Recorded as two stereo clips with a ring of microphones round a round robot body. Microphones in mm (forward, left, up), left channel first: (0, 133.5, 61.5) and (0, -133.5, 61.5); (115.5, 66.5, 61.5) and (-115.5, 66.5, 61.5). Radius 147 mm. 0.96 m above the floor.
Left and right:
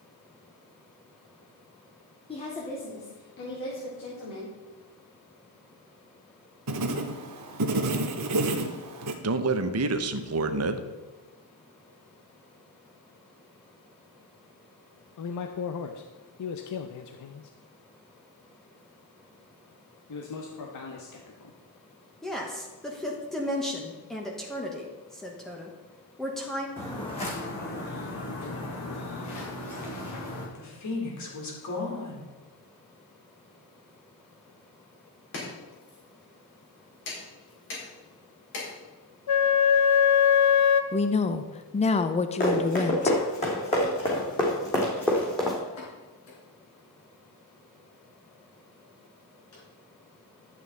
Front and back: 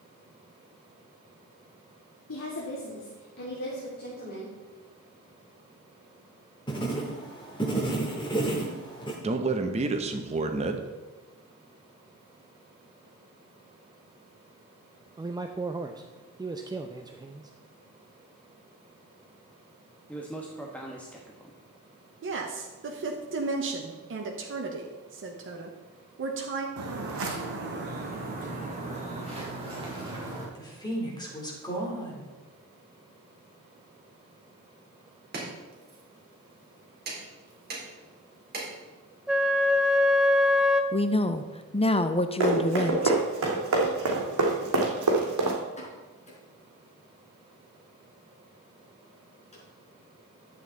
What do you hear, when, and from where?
2.3 s a woman speaking: 20° left, 1.9 m; by 4.5 s 50° left, 4 m
6.7 s writing: 75° right, 0.8 m
9.2 s a man speaking: 115° right, 0.9 m
15.2 s a man speaking: 105° left, 0.7 m
20.1 s a man speaking: 85° left, 1.3 m
22.2 s a woman speaking: straight behind, 1.2 m
26.8 s footsteps: 170° left, 2.5 m; by 30.4 s 105° left, 5.5 m
30.6 s a woman speaking: 70° left, 3.5 m
35.3 s chopping: 135° left, 3.5 m
39.3 s a flute: 95° left, 0.6 m
40.9 s a woman speaking: 45° left, 0.7 m
42.4 s running footsteps: 150° left, 4 m; by 45.6 s straight behind, 2.5 m
45.8 s a pop: 60° left, 4.5 m